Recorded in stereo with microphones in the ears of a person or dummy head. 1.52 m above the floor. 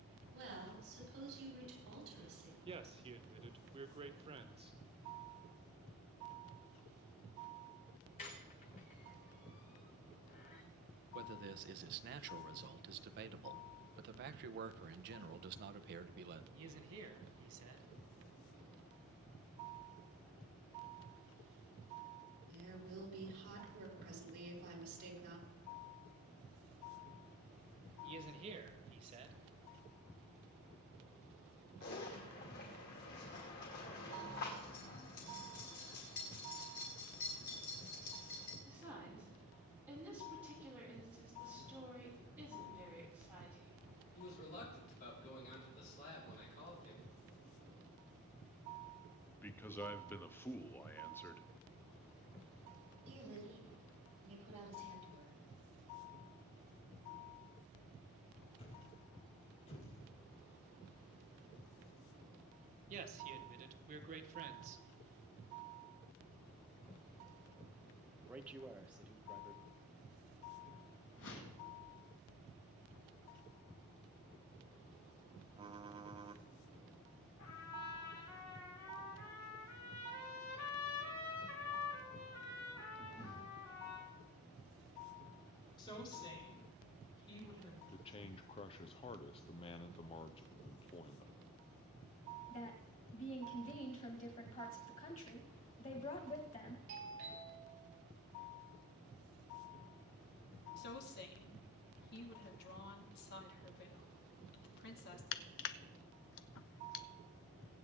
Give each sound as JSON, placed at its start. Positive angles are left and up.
{"t": 0.3, "sound": "a woman speaking", "side_deg": -65, "distance_m": 8.5}
{"t": 2.6, "sound": "a man speaking", "side_deg": -25, "distance_m": 0.9}
{"t": 8.2, "sound": "a squeak", "side_deg": 35, "distance_m": 1.4}
{"t": 11.1, "sound": "a man speaking", "side_deg": -55, "distance_m": 0.9}
{"t": 16.5, "sound": "a man speaking", "side_deg": -70, "distance_m": 1.6}
{"t": 22.5, "sound": "a woman speaking", "side_deg": -55, "distance_m": 5.5}
{"t": 28.0, "sound": "a man speaking", "side_deg": -35, "distance_m": 1.6}
{"t": 31.8, "sound": "a zipper", "side_deg": 50, "distance_m": 2.0}
{"t": 38.6, "sound": "a woman speaking", "side_deg": -10, "distance_m": 7.5}
{"t": 44.1, "sound": "a man speaking", "side_deg": 50, "distance_m": 4.5}
{"t": 49.3, "sound": "a man speaking", "side_deg": 15, "distance_m": 0.7}
{"t": 53.1, "sound": "a woman speaking", "side_deg": -35, "distance_m": 8.5}
{"t": 58.6, "sound": "a thud", "side_deg": 35, "distance_m": 3.0}
{"t": 62.9, "sound": "a man speaking", "side_deg": -40, "distance_m": 1.5}
{"t": 68.3, "sound": "a man speaking", "side_deg": -10, "distance_m": 1.0}
{"t": 71.1, "sound": "a whoosh", "side_deg": 65, "distance_m": 3.0}
{"t": 75.6, "sound": "typing on a keyboard", "side_deg": -25, "distance_m": 0.7}
{"t": 77.4, "sound": "a trumpet", "side_deg": 85, "distance_m": 2.5}
{"t": 83.0, "sound": "breathing", "side_deg": 20, "distance_m": 1.3}
{"t": 85.8, "sound": "a woman speaking", "side_deg": 25, "distance_m": 5.5}
{"t": 87.9, "sound": "a man speaking", "side_deg": 30, "distance_m": 0.6}
{"t": 92.5, "sound": "a woman speaking", "side_deg": 35, "distance_m": 1.9}
{"t": 96.9, "sound": "a doorbell", "side_deg": -55, "distance_m": 9.0}
{"t": 100.8, "sound": "a woman speaking", "side_deg": 60, "distance_m": 2.5}
{"t": 105.3, "sound": "crushing", "side_deg": 70, "distance_m": 0.5}